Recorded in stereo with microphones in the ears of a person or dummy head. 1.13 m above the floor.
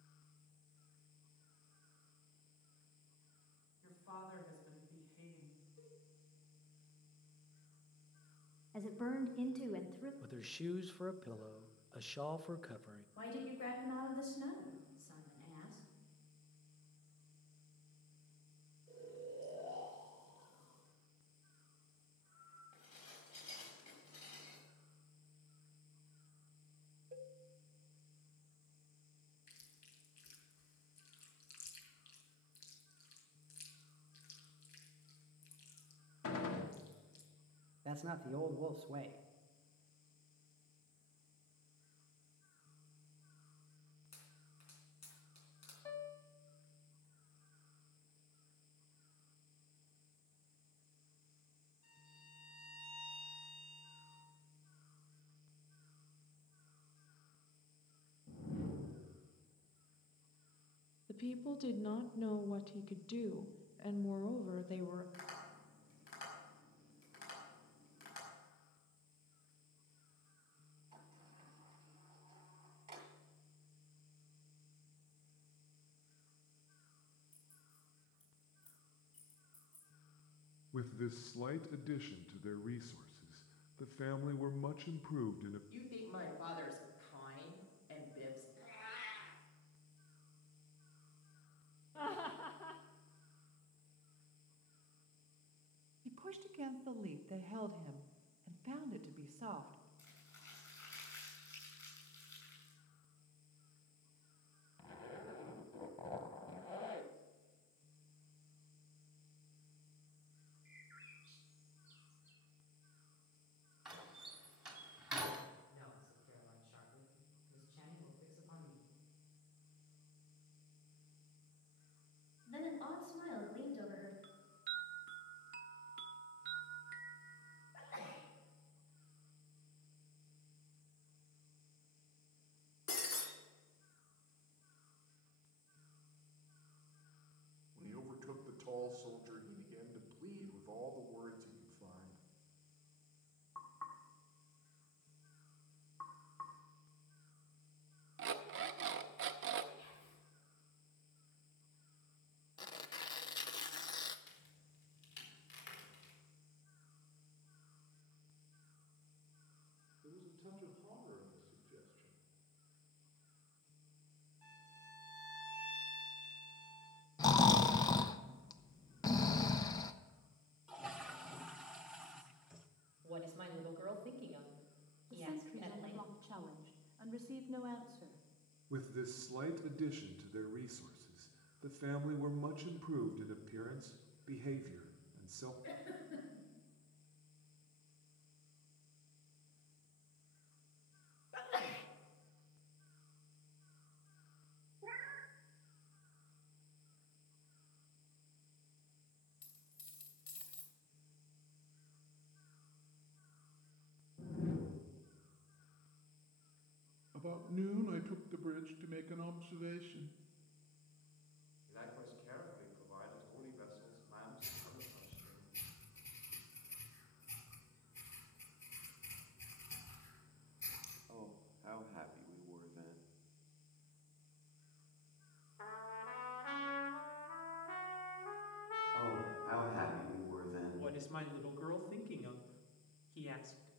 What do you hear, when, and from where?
3.8 s a woman speaking: 85° left, 5.5 m
5.8 s a cowbell: 40° left (ahead or behind), 6 m
8.7 s a woman speaking: 5° left (ahead or behind), 1.0 m
10.2 s a man speaking: centre (ahead or behind), 0.5 m
13.2 s a woman speaking: 55° left (ahead or behind), 5 m
18.9 s snoring: 20° left (ahead or behind), 4.5 m
22.7 s dishes clattering: 35° left (ahead or behind), 5 m
27.1 s a cowbell: 40° right (ahead or behind), 0.7 m
29.5 s chewing: 45° left (ahead or behind), 2.5 m
36.2 s a gunshot: 85° left, 1.6 m
37.9 s a man speaking: 25° right (ahead or behind), 0.8 m
44.1 s a pop: 35° left (ahead or behind), 3.5 m
45.9 s a piano: 15° left (ahead or behind), 1.5 m
51.8 s a violin: 55° left (ahead or behind), 6.5 m
58.3 s a whoosh: 40° left (ahead or behind), 2.5 m
61.1 s a woman speaking: 30° left (ahead or behind), 0.9 m
65.1 s tapping: 50° left (ahead or behind), 5.5 m
70.9 s a sliding door: 30° right (ahead or behind), 2.0 m
77.3 s keys jangling: 30° left (ahead or behind), 5.5 m
80.7 s a man speaking: 60° left (ahead or behind), 0.6 m
85.7 s a woman speaking: 75° left (ahead or behind), 3 m
88.6 s a cat meowing: 60° left (ahead or behind), 3 m
92.0 s laughter: 10° left (ahead or behind), 0.8 m
96.0 s a woman speaking: 30° right (ahead or behind), 0.9 m
100.0 s crumpling: 15° left (ahead or behind), 6.5 m
104.8 s a zipper: 25° left (ahead or behind), 1.0 m
110.7 s a bird: 5° right (ahead or behind), 2.5 m
113.8 s a door slam: 5° right (ahead or behind), 2.5 m
115.7 s a man speaking: 80° left, 3.5 m
122.5 s a woman speaking: 35° left (ahead or behind), 7 m
124.2 s a chime: 50° right (ahead or behind), 0.8 m
127.7 s a sneeze: 40° left (ahead or behind), 6.5 m
132.9 s breaking glass: 35° left (ahead or behind), 3 m
137.8 s a man speaking: 20° right (ahead or behind), 1.8 m
143.6 s knocking: 15° left (ahead or behind), 1.8 m
148.2 s an alarm clock: 60° right (ahead or behind), 0.7 m
149.8 s whispering: 60° left (ahead or behind), 7.5 m
152.6 s tearing paper: 15° left (ahead or behind), 0.6 m
154.3 s a crack: 55° left (ahead or behind), 4.5 m
160.0 s a man speaking: 25° right (ahead or behind), 3.5 m
164.4 s a violin: 15° left (ahead or behind), 7.5 m
167.2 s snoring: 15° left (ahead or behind), 0.6 m
170.7 s a toilet flushing: 5° right (ahead or behind), 0.6 m
173.0 s a woman speaking: 25° right (ahead or behind), 2.5 m
175.1 s a woman speaking: 15° right (ahead or behind), 1.5 m
178.7 s a man speaking: 55° right (ahead or behind), 0.8 m
185.6 s a giggle: 75° left (ahead or behind), 6.5 m
191.3 s a sneeze: 55° left (ahead or behind), 1.7 m
194.8 s a cat meowing: 25° right (ahead or behind), 1.0 m
199.4 s a dropped coin: 45° left (ahead or behind), 2.5 m
204.2 s a whoosh: 45° left (ahead or behind), 1.2 m
207.1 s a man speaking: 30° right (ahead or behind), 0.8 m
211.7 s a man speaking: 85° left, 4 m
214.4 s writing: 10° left (ahead or behind), 3 m
221.1 s a man speaking: 30° right (ahead or behind), 1.1 m
225.6 s a trumpet: 40° left (ahead or behind), 1.8 m
228.9 s a man speaking: 70° left (ahead or behind), 6 m
230.7 s a woman speaking: 60° left (ahead or behind), 2.0 m